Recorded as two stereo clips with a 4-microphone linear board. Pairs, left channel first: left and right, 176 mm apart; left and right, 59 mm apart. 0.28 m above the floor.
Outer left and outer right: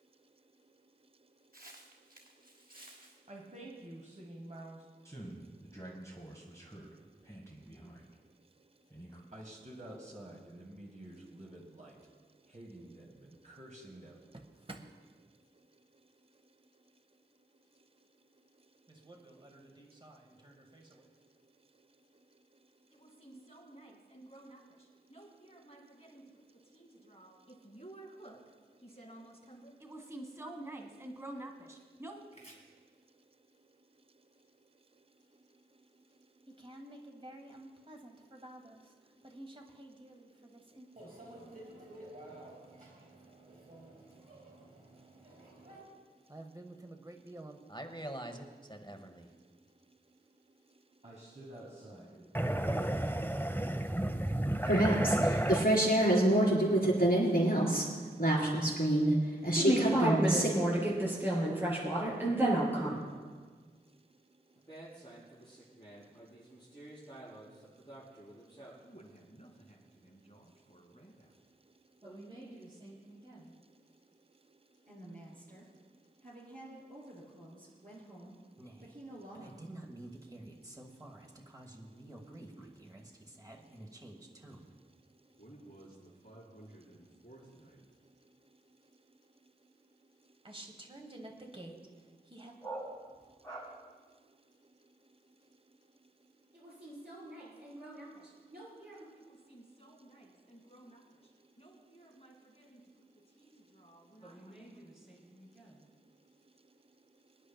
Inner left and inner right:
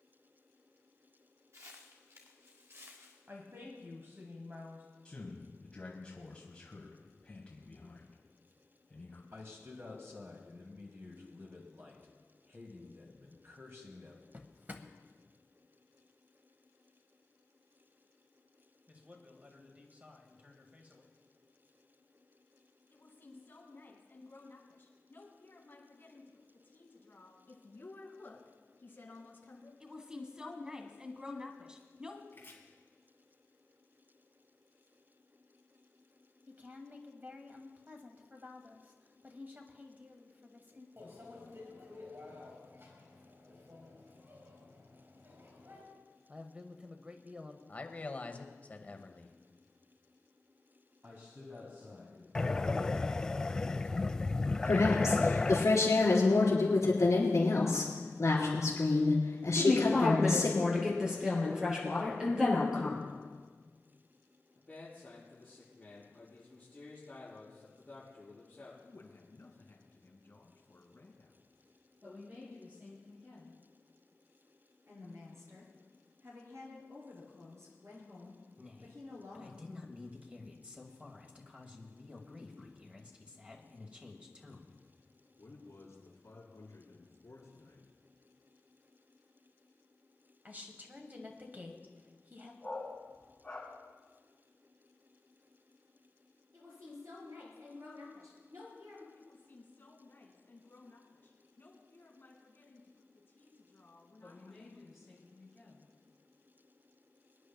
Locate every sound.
1.5 s footsteps: 55° right (ahead or behind), 2.5 m; by 3.2 s 50° right (ahead or behind), 3.5 m
3.3 s a woman speaking: 40° right (ahead or behind), 1.6 m
5.0 s a man speaking: 15° left (ahead or behind), 1.8 m
9.3 s a man speaking: 45° right (ahead or behind), 2 m
14.3 s a drawer: 30° right (ahead or behind), 0.8 m
18.9 s a man speaking: 25° right (ahead or behind), 1.5 m
22.9 s a woman speaking: 35° left (ahead or behind), 2.5 m
27.5 s a woman speaking: 35° left (ahead or behind), 2.5 m
29.8 s a woman speaking: 15° right (ahead or behind), 1.8 m
32.3 s chopping: 40° left (ahead or behind), 2.5 m
36.5 s a woman speaking: 30° right (ahead or behind), 1.4 m
41.0 s a microwave: 55° right (ahead or behind), 4 m
46.3 s a man speaking: 20° right (ahead or behind), 0.9 m
47.7 s a man speaking: 25° left (ahead or behind), 1.0 m
51.0 s a man speaking: 40° right (ahead or behind), 2 m
52.4 s breathing: 10° left (ahead or behind), 0.5 m
54.6 s a woman speaking: 55° left (ahead or behind), 4.5 m
59.5 s a woman speaking: 10° right (ahead or behind), 5 m
64.5 s a man speaking: 5° left (ahead or behind), 7 m
68.8 s a man speaking: 35° left (ahead or behind), 2.5 m
72.0 s a woman speaking: 30° right (ahead or behind), 7 m
74.9 s a woman speaking: 55° right (ahead or behind), 4 m
78.6 s a woman speaking: 20° right (ahead or behind), 1.3 m
85.4 s a man speaking: 55° left (ahead or behind), 4.5 m
90.5 s a woman speaking: 30° right (ahead or behind), 1.6 m
92.6 s a dog barking: 5° left (ahead or behind), 6.5 m
96.5 s a woman speaking: 70° right (ahead or behind), 5.5 m
99.2 s a woman speaking: 35° left (ahead or behind), 2.5 m
104.2 s a woman speaking: centre (ahead or behind), 4 m